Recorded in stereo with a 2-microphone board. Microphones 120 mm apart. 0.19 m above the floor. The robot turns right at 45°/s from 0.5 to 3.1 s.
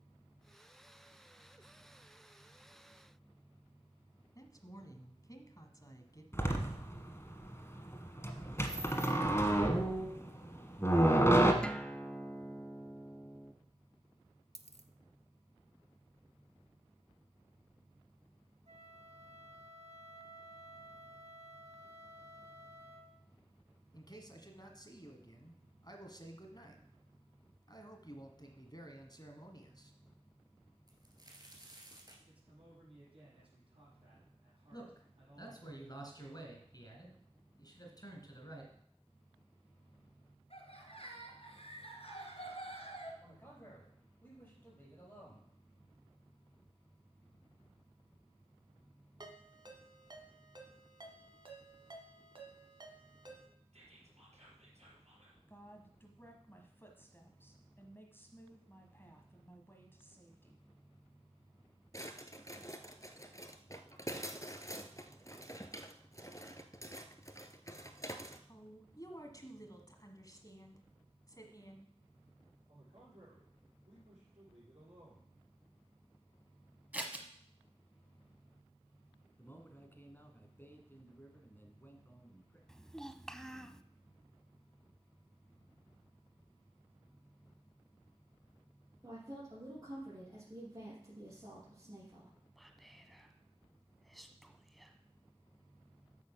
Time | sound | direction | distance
4.3 | a woman speaking | 35° left (ahead or behind) | 1.2 m
6.3 | a door slam | 25° left (ahead or behind) | 1.1 m
11.6 | a guitar | 10° left (ahead or behind) | 0.6 m
14.6 | a dropped coin | 70° left (ahead or behind) | 0.6 m
18.7 | a flute | 75° right (ahead or behind) | 0.8 m
23.9 | a man speaking | 40° left (ahead or behind) | 1.4 m
30.9 | a crack | 35° right (ahead or behind) | 2 m
32.3 | a man speaking | 55° right (ahead or behind) | 6 m
34.7 | a man speaking | 35° left (ahead or behind) | 2.5 m
40.5 | laughter | 65° left (ahead or behind) | 3.5 m
43.2 | a man speaking | 20° left (ahead or behind) | 6 m
49.2 | a ringtone | 40° right (ahead or behind) | 1.3 m
53.7 | whispering | 70° right (ahead or behind) | 4.5 m
55.5 | a woman speaking | 20° left (ahead or behind) | 1.1 m
61.9 | a drawer | 30° left (ahead or behind) | 0.8 m
68.5 | a woman speaking | 35° left (ahead or behind) | 1.5 m
72.7 | a man speaking | 65° right (ahead or behind) | 5 m
76.9 | scissors | 15° right (ahead or behind) | 1.3 m
79.4 | a man speaking | 20° left (ahead or behind) | 1.7 m
82.7 | a child speaking | 5° left (ahead or behind) | 0.6 m
89.0 | a woman speaking | 35° right (ahead or behind) | 5 m
92.5 | whispering | centre (ahead or behind) | 1.2 m